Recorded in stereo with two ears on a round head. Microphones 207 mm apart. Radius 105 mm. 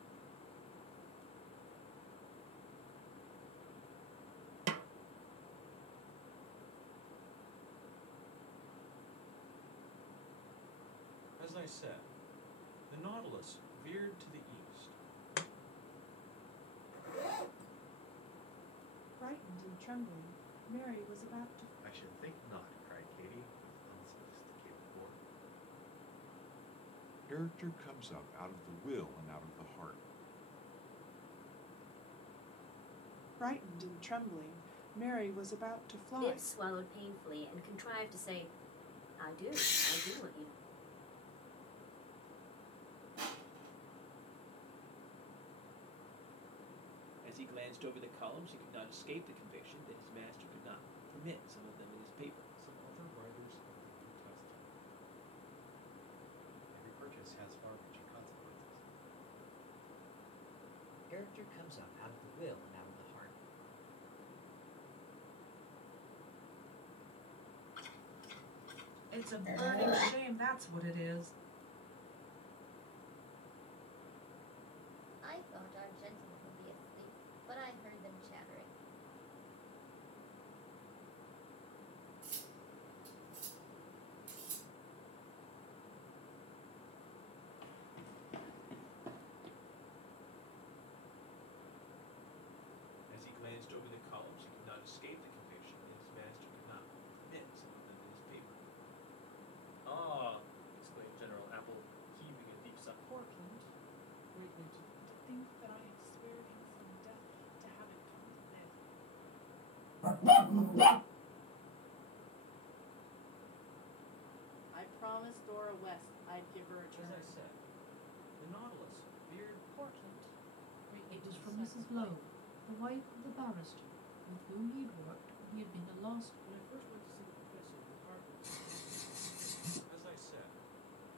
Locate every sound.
4.7 s a snare drum: 75° right (ahead or behind), 0.5 m
11.4 s a man speaking: 50° right (ahead or behind), 2.0 m
15.4 s chopping: 45° left (ahead or behind), 0.7 m
16.9 s a zipper: 50° left (ahead or behind), 1.6 m
19.2 s a woman speaking: 35° left (ahead or behind), 1.3 m
21.8 s a man speaking: 65° left (ahead or behind), 2.5 m
27.3 s a man speaking: centre (ahead or behind), 0.7 m
33.4 s a woman speaking: centre (ahead or behind), 0.8 m
36.2 s a woman speaking: 15° left (ahead or behind), 1.8 m
39.5 s a drill: 50° left (ahead or behind), 3 m
43.2 s crushing: 35° right (ahead or behind), 2.5 m
47.2 s a man speaking: 30° right (ahead or behind), 0.7 m
52.6 s a man speaking: 25° right (ahead or behind), 2.0 m
56.7 s a man speaking: 55° right (ahead or behind), 2.5 m
61.1 s a man speaking: 30° left (ahead or behind), 2 m
67.8 s chewing: 40° left (ahead or behind), 2 m
69.1 s a woman speaking: 55° right (ahead or behind), 1.6 m
75.2 s a woman speaking: 15° right (ahead or behind), 1.4 m
82.2 s cutlery clinking: 35° right (ahead or behind), 1.5 m
87.6 s footsteps: 60° left (ahead or behind), 0.9 m; by 89.6 s 25° right (ahead or behind), 1.0 m
93.1 s a man speaking: 45° left (ahead or behind), 1.7 m
99.8 s a man speaking: 50° left (ahead or behind), 2.5 m
103.0 s a man speaking: 20° right (ahead or behind), 1.2 m
105.0 s a woman speaking: 35° left (ahead or behind), 1.8 m
110.0 s a dog barking: 30° left (ahead or behind), 2.5 m
114.7 s a woman speaking: 20° left (ahead or behind), 1.0 m
117.0 s a man speaking: 35° right (ahead or behind), 2 m
119.7 s a man speaking: 30° right (ahead or behind), 1.2 m
121.1 s a woman speaking: 65° right (ahead or behind), 2.5 m
126.5 s a man speaking: 25° right (ahead or behind), 1.5 m
128.4 s scissors: 35° left (ahead or behind), 3 m
129.9 s a man speaking: 55° right (ahead or behind), 1.7 m